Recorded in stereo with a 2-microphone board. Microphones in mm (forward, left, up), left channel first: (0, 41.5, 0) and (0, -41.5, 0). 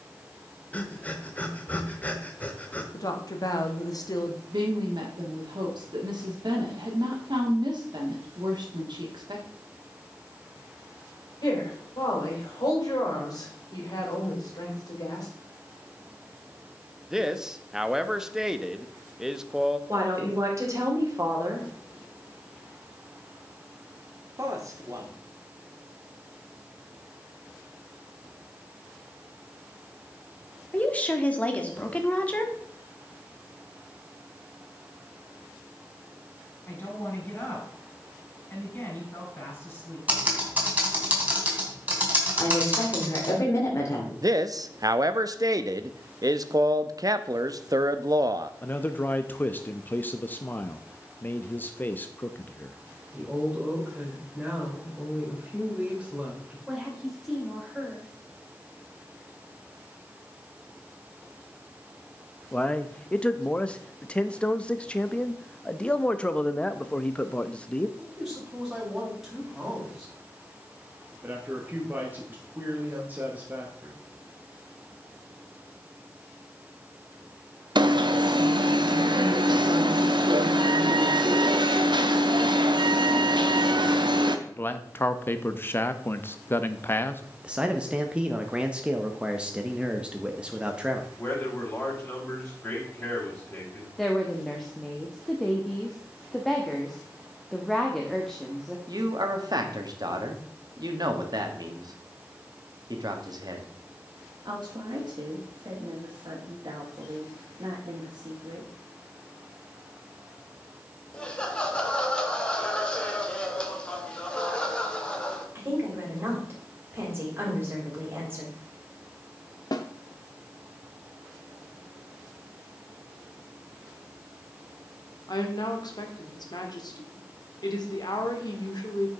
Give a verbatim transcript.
The doctor bowed with a still, vainly met them with hopes that Missus Bennet had not found Miss Bennet worse than she expected. "Here, Polly, hold your arms," he had only strength to gasp. "This, however stated, is called..." "Why don't you like to tell me, Father?" "First one." "Are you sure his leg is broken, Roger?" "I don't want to get up." And again he fell fast asleep. "I am expecting her every minute, Madame." "This, however stated, is called Kepler's third law." Another dry twist in place of a smile made his face crookeder. The old oak had now only a few leaves left. What had he seen or heard? Why, it took Morris, the ten stone six champion, a deal more trouble than that before he put Barton to sleep. You suppose I wanted two pounds? But after a few bites, it was queerly unsatisfactory. Black tar-papered shack went scudding past. The sight of a stampede on a grand scale requires steady nerves to witness without tremor. Where there were large numbers, great care was taken. There were the nursemaids, the babies, the beggars, the ragged urchins. You are a factor's daughter. You know what that means. He dropped his head. "I'll try to," said Missus Sutton doubtfully, not in secret. "I think I'd rather not," Pansy unreservedly answered. "I am now expecting His Majesty. It is the hour he usually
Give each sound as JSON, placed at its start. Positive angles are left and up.
{"t": 0.7, "sound": "breathing", "side_deg": 20, "distance_m": 0.9}
{"t": 2.9, "sound": "a woman speaking", "side_deg": 50, "distance_m": 1.3}
{"t": 4.5, "sound": "a woman speaking", "side_deg": -65, "distance_m": 1.8}
{"t": 11.4, "sound": "a woman speaking", "side_deg": 55, "distance_m": 3.5}
{"t": 17.1, "sound": "a man speaking", "side_deg": -5, "distance_m": 0.6}
{"t": 19.9, "sound": "a woman speaking", "side_deg": -40, "distance_m": 2.5}
{"t": 24.4, "sound": "a man speaking", "side_deg": -45, "distance_m": 1.9}
{"t": 30.7, "sound": "a woman speaking", "side_deg": 20, "distance_m": 1.4}
{"t": 36.7, "sound": "a woman speaking", "side_deg": 25, "distance_m": 4.5}
{"t": 40.1, "sound": "typing on a keyboard", "side_deg": -20, "distance_m": 2.0}
{"t": 42.4, "sound": "a woman speaking", "side_deg": 40, "distance_m": 2.5}
{"t": 44.2, "sound": "a man speaking", "side_deg": -50, "distance_m": 0.6}
{"t": 48.6, "sound": "a man speaking", "side_deg": 25, "distance_m": 0.5}
{"t": 53.1, "sound": "a woman speaking", "side_deg": -15, "distance_m": 4.5}
{"t": 56.7, "sound": "a woman speaking", "side_deg": 0, "distance_m": 3.0}
{"t": 62.5, "sound": "a man speaking", "side_deg": 15, "distance_m": 0.5}
{"t": 68.0, "sound": "a man speaking", "side_deg": -5, "distance_m": 5.0}
{"t": 71.2, "sound": "a man speaking", "side_deg": -25, "distance_m": 1.2}
{"t": 77.8, "sound": "an alarm", "side_deg": -75, "distance_m": 0.7}
{"t": 84.5, "sound": "a man speaking", "side_deg": 30, "distance_m": 0.6}
{"t": 87.4, "sound": "a man speaking", "side_deg": -15, "distance_m": 0.8}
{"t": 91.2, "sound": "a man speaking", "side_deg": 25, "distance_m": 4.0}
{"t": 94.0, "sound": "a woman speaking", "side_deg": 0, "distance_m": 1.1}
{"t": 98.9, "sound": "a man speaking", "side_deg": -60, "distance_m": 1.4}
{"t": 104.5, "sound": "a woman speaking", "side_deg": -60, "distance_m": 1.9}
{"t": 111.1, "sound": "laughter", "side_deg": 15, "distance_m": 1.4}
{"t": 115.5, "sound": "a woman speaking", "side_deg": -30, "distance_m": 3.5}
{"t": 119.7, "sound": "a snare drum", "side_deg": 55, "distance_m": 0.8}
{"t": 125.3, "sound": "a woman speaking", "side_deg": 60, "distance_m": 1.7}